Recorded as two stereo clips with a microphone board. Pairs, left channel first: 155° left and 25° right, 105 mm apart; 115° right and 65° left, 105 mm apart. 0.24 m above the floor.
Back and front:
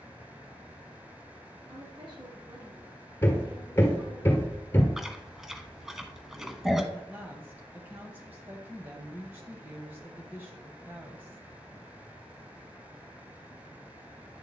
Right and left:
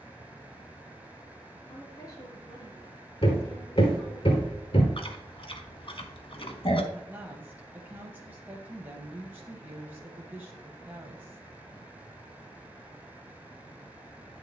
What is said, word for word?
At last, accounts respecting them reached the ears of the Bishop of Paris.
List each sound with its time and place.
1.7 s a woman speaking: 60° right, 3.5 m
3.2 s hammering: 135° right, 1.4 m
5.0 s chewing: 110° right, 0.8 m
6.9 s a woman speaking: 25° left, 1.2 m